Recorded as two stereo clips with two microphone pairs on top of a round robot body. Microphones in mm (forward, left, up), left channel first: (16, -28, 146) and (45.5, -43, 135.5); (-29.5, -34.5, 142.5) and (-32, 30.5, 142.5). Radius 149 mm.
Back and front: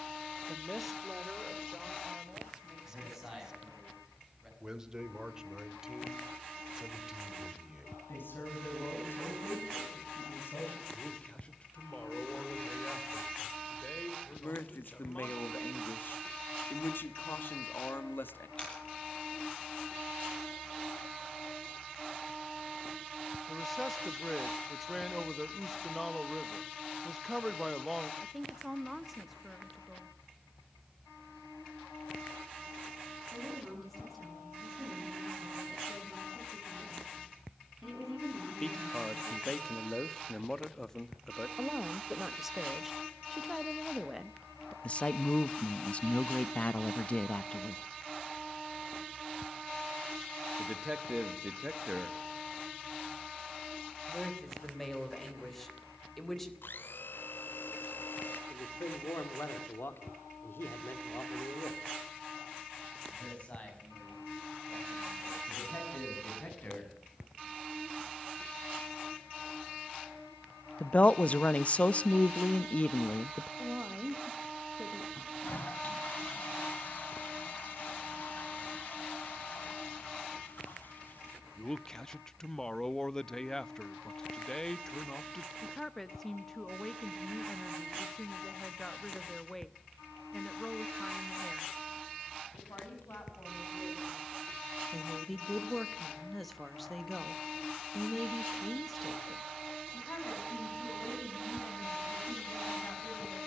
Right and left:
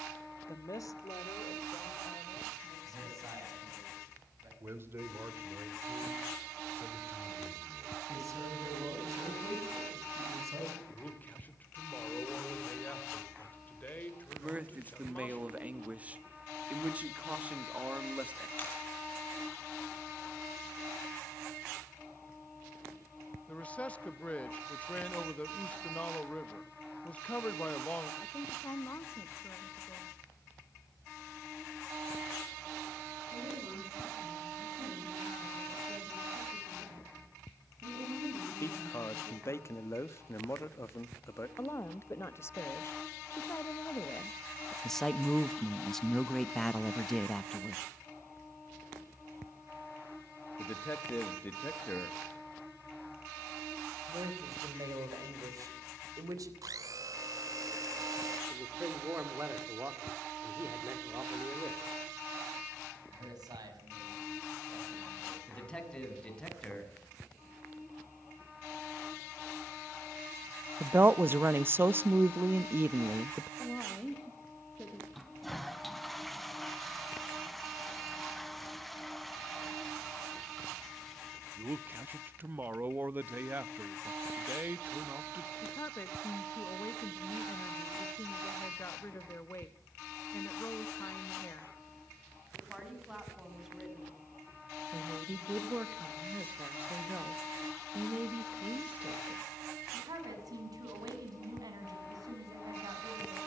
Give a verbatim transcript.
The missed letter of John Arnold makes me sad. Wednesday, March nineteenth, seventeen eighty-eight. The sermon of the Lord is open. We'll catch it tomorrow or the day after. Today, we're going to the mail of anguish, in which he cautions Arn lest The Reseska Bridge, which ran over the Oostanala River, was covered by a long... I think it's all nonsense for him to go. A little on the second, you can imagine what it feels like to keep it up. And all the money... Beat hard and bake in a loaf in a moderate oven about... Alarmed, but not discouraged, she tried it another way. The sight moved me as no great battle ever did afterward. The detective detector... Mirth is the mail of anguish, in which it... It was Finn's warm letter to Walker, and he had meant to offer me a lift. A good sigh for me. The detective detector... The belt was running so smoothly and evenly. The... Why? Said he... You'll catch it tomorrow or the day after, but today turn off to... The carpet seemed to awaken to new energy as soon as it had got rid of their weight, and it rose high in the air. The party platform is ready. They may be good workmen, as far as they go. They may be painstaking. The carpet seemed to awaken to new energy as soon as it had got rid of their...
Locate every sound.
0.5 s a woman speaking: 115° right, 1.0 m; by 3.8 s 100° right, 6 m
2.8 s a man speaking: 55° left, 7.5 m
4.6 s a man speaking: 40° left, 2 m
8.1 s a man speaking: 130° left, 6.5 m
10.9 s a man speaking: 150° right, 3.5 m
14.4 s a man speaking: 155° left, 1.5 m
18.6 s a camera shutter: 150° right, 7.5 m
23.5 s a man speaking: 55° right, 0.9 m
28.2 s a woman speaking: 85° right, 1.4 m
33.3 s a woman speaking: 65° left, 9.5 m
38.6 s a man speaking: 120° right, 1.2 m
41.6 s a woman speaking: 80° right, 1.1 m
44.8 s a man speaking: 160° right, 0.7 m
50.6 s a man speaking: 40° right, 1.3 m
54.1 s a man speaking: 65° left, 3.5 m
56.6 s a blender: 125° left, 0.9 m
58.5 s a man speaking: 145° left, 2 m
63.1 s a man speaking: 95° left, 6 m
65.5 s a man speaking: 160° right, 5.5 m
70.8 s a woman speaking: 105° left, 0.6 m
73.6 s a woman speaking: 5° right, 1.7 m
75.1 s a toilet flushing: 175° right, 1.8 m
81.6 s a man speaking: 65° left, 0.7 m
85.6 s a woman speaking: 110° right, 1.1 m
92.5 s a woman speaking: 175° left, 7 m
94.9 s a woman speaking: 45° left, 1.4 m
99.9 s a woman speaking: 110° left, 6 m